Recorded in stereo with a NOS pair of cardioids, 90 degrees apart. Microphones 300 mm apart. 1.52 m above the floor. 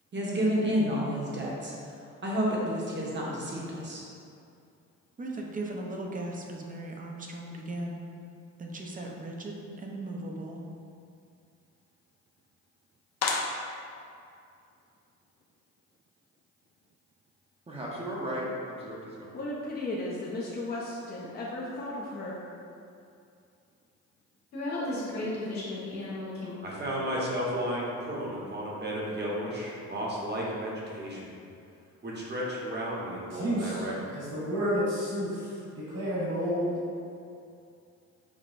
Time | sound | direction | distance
0.1 | a woman speaking | 40° right | 0.9 m
5.2 | a woman speaking | 25° right | 0.5 m
13.2 | a clap | 65° left | 0.6 m
17.7 | a man speaking | 20° right | 0.7 m
19.3 | a woman speaking | 30° left | 0.6 m
24.5 | a woman speaking | 60° left | 1.6 m
26.6 | a man speaking | 35° right | 0.9 m
33.3 | a man speaking | 55° right | 1.6 m